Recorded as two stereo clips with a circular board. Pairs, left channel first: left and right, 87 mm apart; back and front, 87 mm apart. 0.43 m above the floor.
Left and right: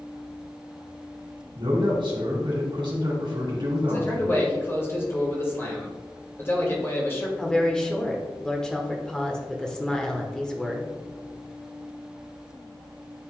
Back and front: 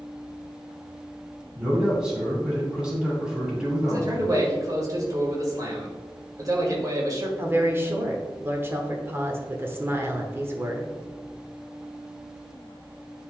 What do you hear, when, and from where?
1.6 s a man speaking: 80° right, 2.5 m
3.9 s a man speaking: 35° left, 1.8 m
7.4 s a woman speaking: 20° left, 1.0 m